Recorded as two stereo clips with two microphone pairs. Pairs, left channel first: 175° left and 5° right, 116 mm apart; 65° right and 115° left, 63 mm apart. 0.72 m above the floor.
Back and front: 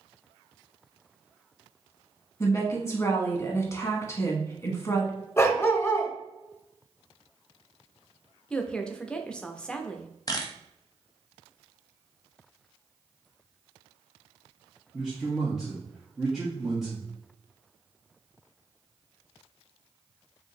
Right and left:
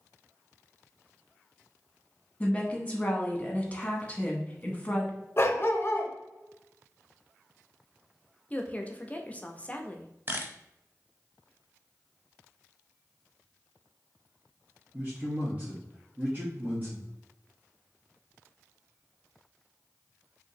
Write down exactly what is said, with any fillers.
The Meccans rallied and attacked him in front. You appear to forget yourself, sadly. Mister Munson, Richard Munson.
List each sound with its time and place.
2.4 s a woman speaking: 130° right, 1.1 m
5.4 s a dog barking: 115° right, 0.6 m
8.5 s a woman speaking: 110° right, 0.6 m
10.3 s a camera shutter: 145° left, 0.7 m
14.9 s a man speaking: 80° left, 1.2 m